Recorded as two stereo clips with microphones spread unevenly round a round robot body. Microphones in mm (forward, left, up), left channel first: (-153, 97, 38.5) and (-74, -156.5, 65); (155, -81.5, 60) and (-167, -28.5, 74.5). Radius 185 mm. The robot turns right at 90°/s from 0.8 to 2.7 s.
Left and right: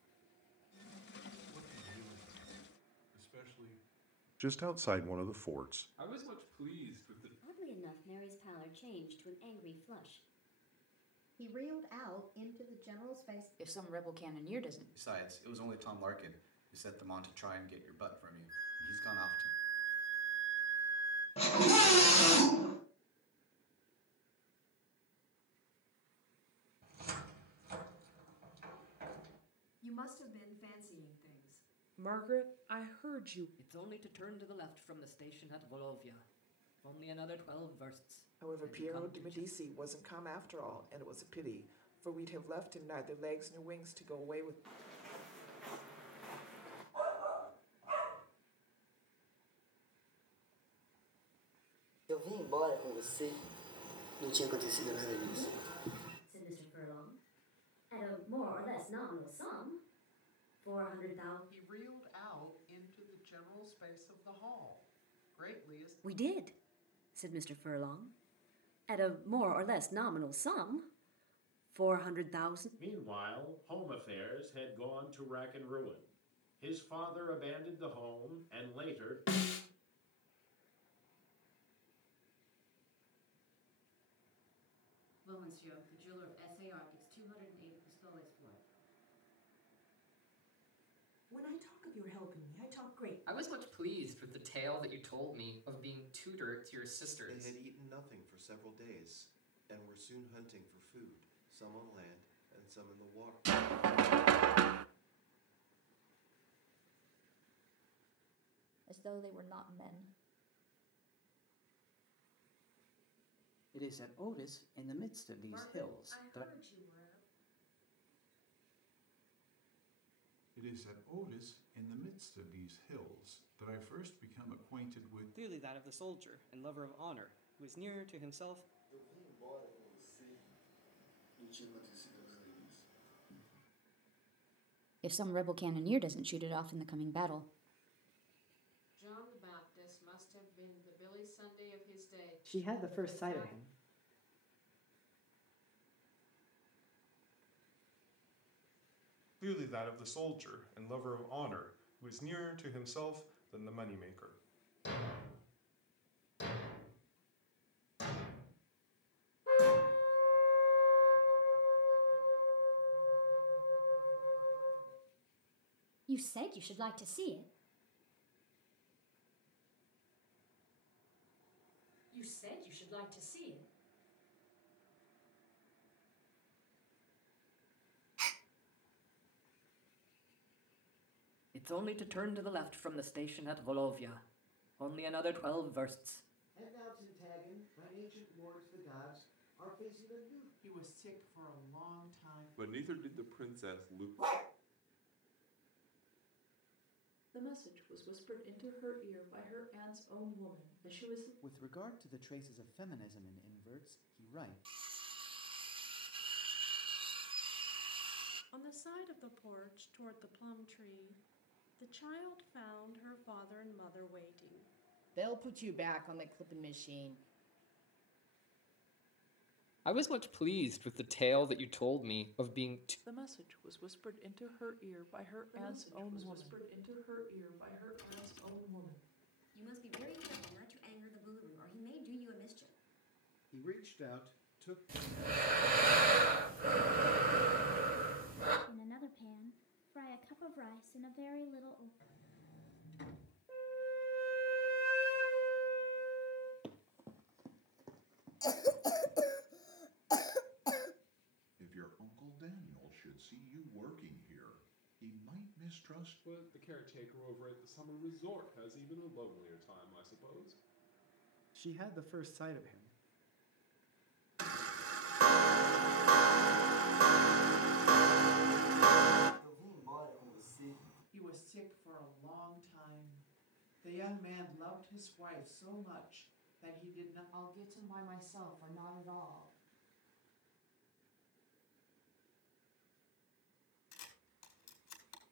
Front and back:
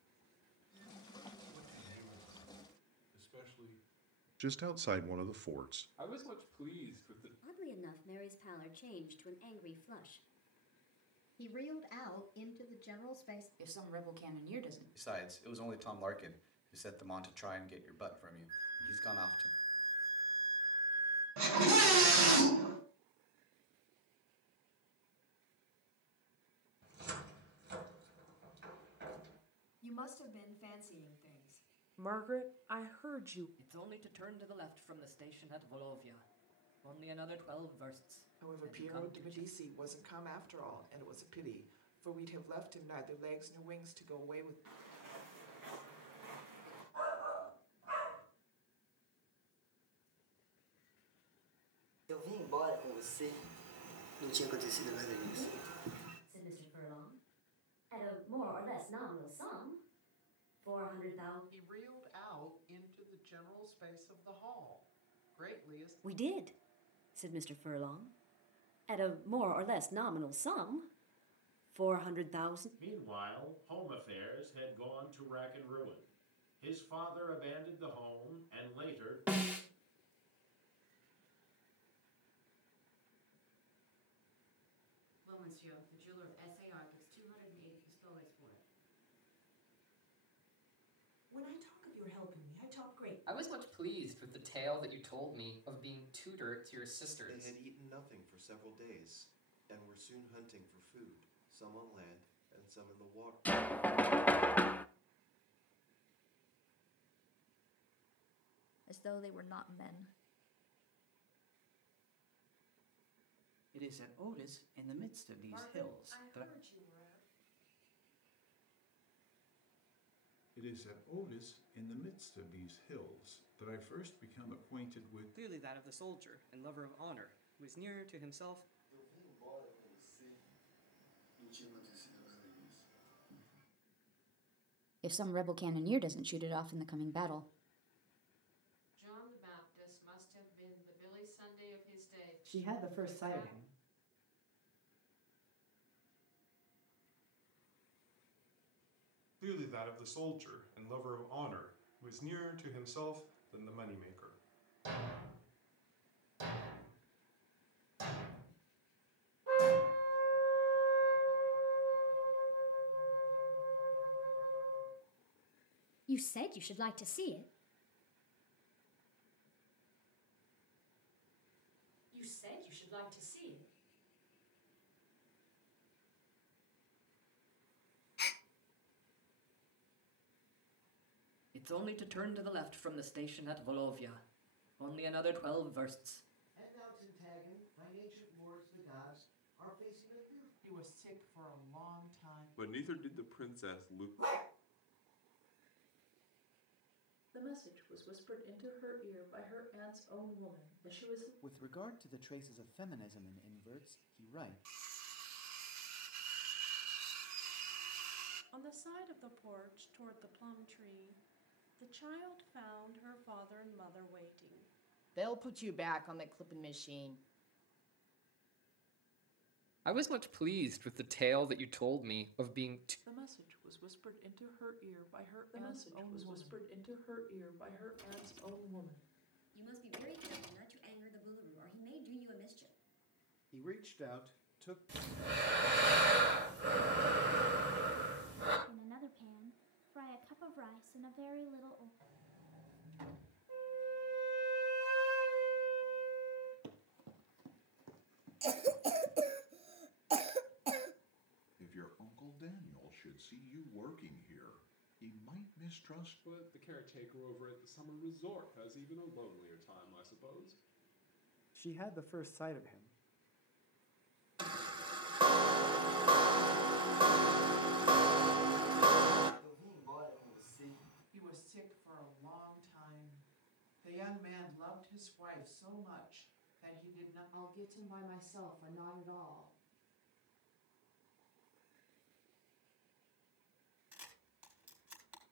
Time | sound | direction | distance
1.5 | a man speaking | 140° left | 3 m
4.4 | a man speaking | 160° right | 0.7 m
6.0 | a man speaking | 110° right | 3 m
7.4 | a woman speaking | 50° left | 1.3 m
11.4 | a woman speaking | 10° left | 1.4 m
13.6 | a woman speaking | 165° right | 2 m
14.9 | a man speaking | 100° right | 2.5 m
18.5 | a flute | 150° right | 3.5 m
21.4 | a scream | 175° left | 6.5 m
26.8 | a cupboard door | 130° right | 2 m
29.8 | a woman speaking | 55° left | 2 m
32.0 | a woman speaking | 110° right | 1.1 m
33.6 | a man speaking | 125° left | 1.4 m
38.4 | a woman speaking | 155° right | 2.0 m
44.6 | footsteps | 165° right | 6 m
46.9 | a shout | 140° right | 4.5 m
52.1 | a man speaking | 150° right | 1.7 m
55.2 | a woman speaking | 145° left | 4 m
61.5 | a woman speaking | 130° left | 3 m
66.0 | a woman speaking | 125° right | 1.0 m
72.8 | a man speaking | 160° right | 7.5 m
79.3 | a snare drum | 85° left | 1.4 m
85.2 | a woman speaking | 155° left | 7.5 m
91.3 | a woman speaking | 170° right | 9 m
93.3 | a man speaking | 115° right | 4 m
97.3 | a man speaking | 125° right | 3 m
103.5 | knocking | 90° right | 0.6 m
108.9 | a woman speaking | straight ahead | 0.7 m
113.7 | a man speaking | 175° left | 1.4 m
115.5 | a woman speaking | 155° left | 4.5 m
120.6 | a man speaking | 60° right | 1.8 m
125.3 | a man speaking | 135° right | 1.1 m
128.9 | a man speaking | 170° left | 7 m
135.0 | a woman speaking | 130° right | 0.6 m
139.0 | a woman speaking | 175° right | 7 m
142.4 | a man speaking | 170° right | 1.6 m
149.4 | a man speaking | 165° right | 2.5 m
154.8 | a thud | 155° left | 7 m
159.5 | a trumpet | 160° left | 7.5 m
166.1 | a woman speaking | 5° right | 0.7 m
172.1 | a woman speaking | 160° left | 8 m
178.2 | a gasp | 60° right | 0.6 m
181.5 | a man speaking | 160° right | 1.7 m
186.6 | a man speaking | 175° right | 5.5 m
190.6 | a woman speaking | 145° left | 4.5 m
192.6 | a man speaking | 35° right | 1.2 m
194.2 | a dog barking | 140° right | 5.5 m
197.3 | a woman speaking | 135° right | 5.5 m
201.4 | a man speaking | 55° left | 0.8 m
204.7 | cutlery clinking | 145° right | 0.9 m
208.5 | a woman speaking | 120° left | 1.3 m
215.2 | a woman speaking | 95° right | 1.0 m
219.8 | a man speaking | 130° left | 0.6 m
223.1 | a woman speaking | 165° right | 1.2 m
225.5 | a woman speaking | 100° right | 3 m
227.9 | a rattle | 95° left | 1.7 m
229.5 | a woman speaking | 110° left | 2.5 m
233.5 | a man speaking | 75° left | 0.9 m
234.9 | breathing | 130° right | 3 m
238.7 | a woman speaking | 140° left | 1.0 m
242.0 | a sliding door | 160° left | 1.9 m
243.5 | a flute | 155° right | 5.5 m
246.6 | running footsteps | 155° right | 1.2 m
248.4 | a cough | 125° left | 0.6 m
251.6 | a man speaking | 45° right | 1.1 m
256.2 | a man speaking | 55° left | 1.2 m
261.6 | a man speaking | 85° right | 1.0 m
264.4 | a chime | 110° right | 1.2 m
269.4 | a man speaking | 155° right | 8 m
271.1 | a woman speaking | 170° left | 7 m
277.3 | a woman speaking | 135° right | 4.5 m
283.9 | a camera shutter | 85° left | 1.9 m